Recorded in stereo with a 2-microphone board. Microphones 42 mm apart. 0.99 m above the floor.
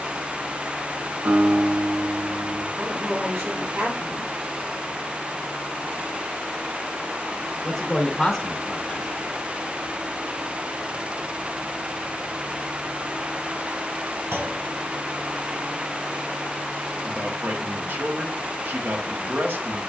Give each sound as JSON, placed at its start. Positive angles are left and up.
{"t": 1.2, "sound": "a guitar", "side_deg": -85, "distance_m": 4.0}
{"t": 2.8, "sound": "a woman speaking", "side_deg": -65, "distance_m": 3.5}
{"t": 7.6, "sound": "a man speaking", "side_deg": 0, "distance_m": 2.5}
{"t": 14.3, "sound": "a clunk", "side_deg": -70, "distance_m": 2.0}
{"t": 17.0, "sound": "a man speaking", "side_deg": -55, "distance_m": 1.3}